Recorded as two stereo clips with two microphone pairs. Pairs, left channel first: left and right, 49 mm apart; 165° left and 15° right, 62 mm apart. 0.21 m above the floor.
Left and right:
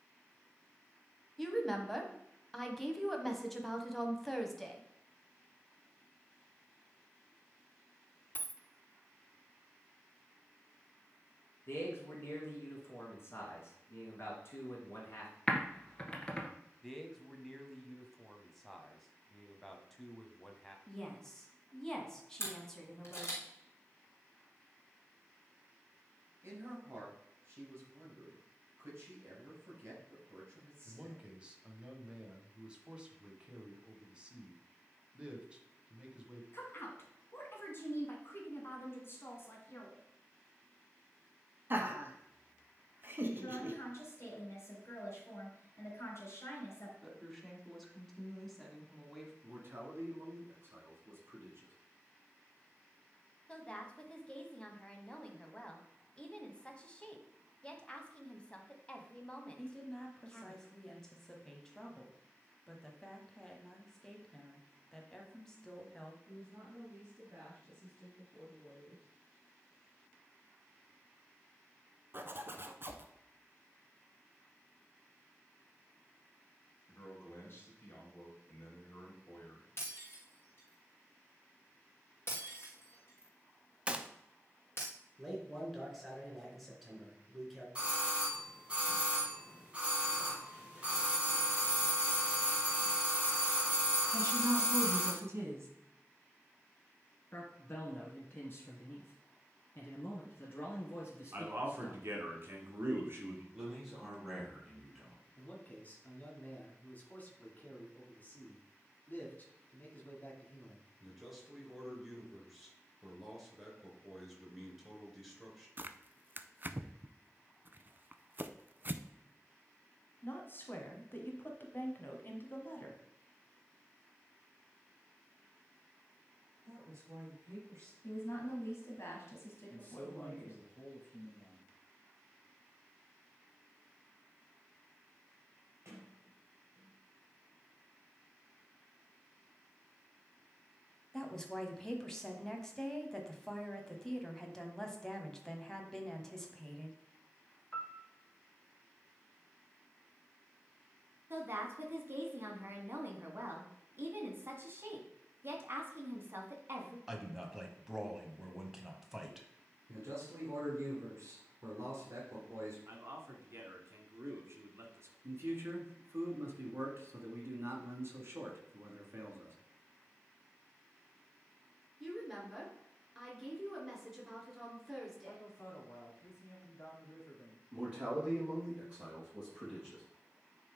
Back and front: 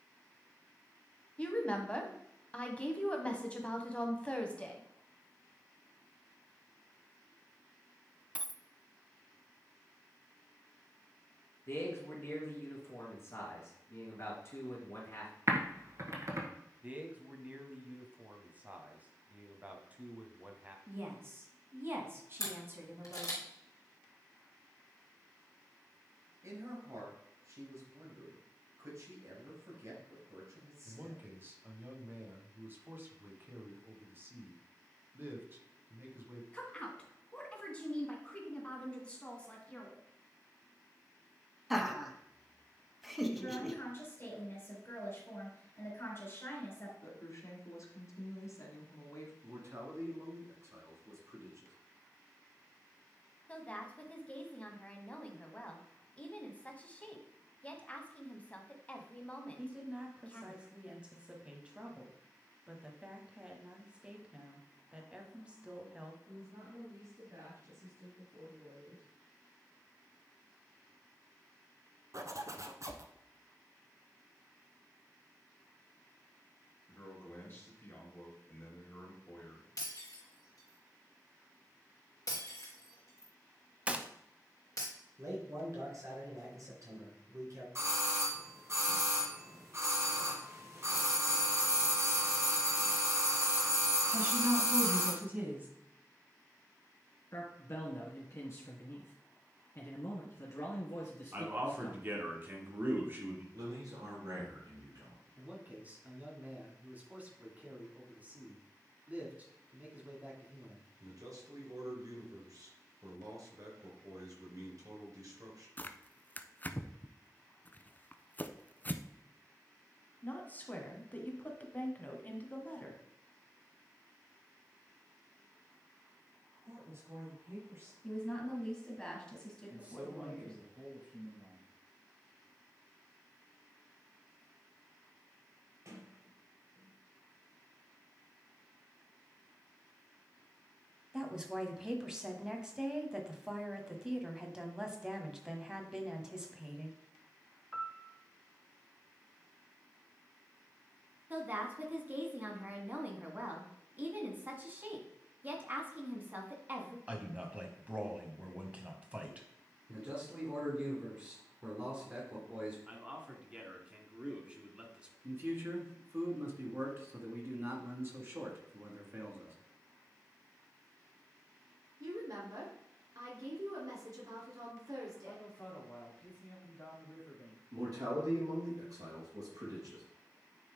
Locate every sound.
1.4 s a woman speaking: 170° left, 1.1 m
8.3 s a dropped coin: 50° left, 0.5 m
11.7 s a man speaking: 120° left, 2.5 m
15.5 s typing on a keyboard: 20° left, 1.3 m
16.8 s a man speaking: 15° left, 1.1 m
20.9 s a woman speaking: 15° left, 2 m
22.4 s a camera shutter: 130° left, 3 m
26.4 s a man speaking: 50° right, 4 m
30.9 s a man speaking: 35° right, 1.4 m
36.5 s a woman speaking: 95° left, 2 m
41.7 s laughter: 105° right, 1.3 m
43.4 s a woman speaking: 120° left, 3.5 m
47.0 s a woman speaking: straight behind, 2.0 m
49.4 s a man speaking: 55° right, 2.5 m
53.5 s a woman speaking: 125° left, 1.2 m
59.6 s a woman speaking: 30° left, 1.1 m
66.3 s a woman speaking: 55° right, 3.5 m
72.1 s a zipper: 50° right, 0.8 m
76.9 s a man speaking: 120° left, 3 m
79.8 s breaking glass: 135° left, 2.5 m
83.9 s a gunshot: 55° right, 0.7 m
85.2 s a man speaking: 5° left, 3 m
87.8 s a doorbell: 30° right, 2 m
94.1 s a woman speaking: 70° right, 2.5 m
97.3 s a man speaking: 135° left, 2.5 m
101.3 s a man speaking: 65° right, 2.5 m
103.5 s a man speaking: 15° right, 4 m
105.4 s a man speaking: 45° left, 2.0 m
111.0 s a man speaking: 5° right, 3.5 m
115.8 s tearing paper: 135° right, 0.5 m
120.2 s a woman speaking: 110° left, 1.4 m
126.7 s a woman speaking: 60° right, 3.5 m
128.0 s a woman speaking: 85° left, 2.5 m
129.7 s a man speaking: 45° left, 1.7 m
135.8 s a sliding door: 50° right, 4 m
141.1 s a woman speaking: 40° left, 1.2 m
147.7 s a piano: 85° left, 1.0 m
151.3 s a woman speaking: 70° right, 1.8 m
157.1 s a man speaking: 15° right, 1.1 m
159.9 s a man speaking: 65° right, 2 m
162.9 s a man speaking: 85° right, 1.6 m
165.2 s a man speaking: 60° right, 1.9 m
172.0 s a woman speaking: straight ahead, 3 m
175.2 s a man speaking: 105° left, 2.5 m
177.7 s a man speaking: 25° right, 3.5 m